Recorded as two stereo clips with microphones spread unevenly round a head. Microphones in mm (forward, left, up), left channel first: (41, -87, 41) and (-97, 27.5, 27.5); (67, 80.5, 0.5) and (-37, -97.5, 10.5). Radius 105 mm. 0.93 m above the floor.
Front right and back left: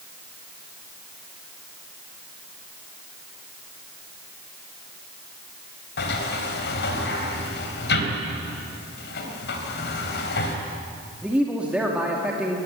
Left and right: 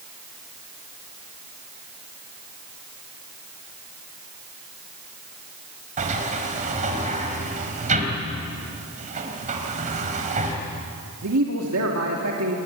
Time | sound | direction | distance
6.0 | a sliding door | 65° right | 3.5 m
11.2 | a man speaking | 135° right | 2.5 m